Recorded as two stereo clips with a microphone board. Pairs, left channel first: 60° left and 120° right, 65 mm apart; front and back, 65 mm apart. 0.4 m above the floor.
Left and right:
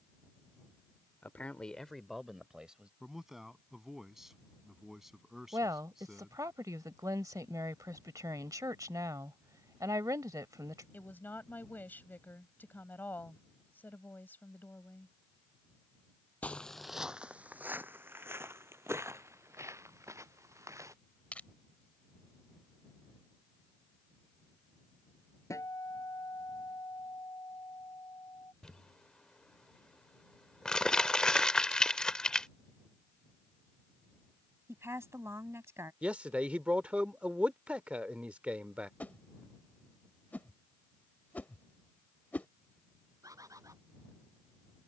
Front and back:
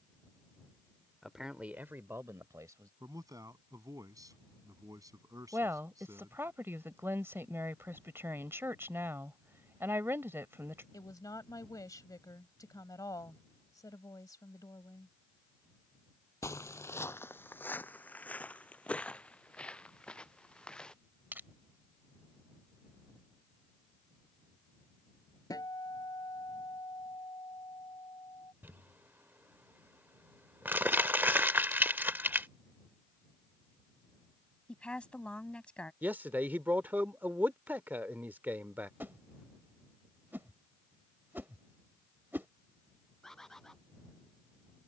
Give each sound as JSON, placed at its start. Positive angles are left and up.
{"t": 1.2, "sound": "a man speaking", "azimuth_deg": 90}
{"t": 3.0, "sound": "a man speaking", "azimuth_deg": 155}
{"t": 5.5, "sound": "a woman speaking", "azimuth_deg": -135}
{"t": 10.9, "sound": "a woman speaking", "azimuth_deg": 5}
{"t": 16.4, "sound": "footsteps", "azimuth_deg": 0}
{"t": 21.3, "sound": "crushing", "azimuth_deg": 125}
{"t": 25.5, "sound": "a guitar", "azimuth_deg": 20}
{"t": 28.6, "sound": "crumpling", "azimuth_deg": 135}
{"t": 34.7, "sound": "a woman speaking", "azimuth_deg": -75}
{"t": 36.0, "sound": "a man speaking", "azimuth_deg": -170}
{"t": 39.0, "sound": "a whoosh", "azimuth_deg": 125}
{"t": 43.2, "sound": "a bird", "azimuth_deg": -85}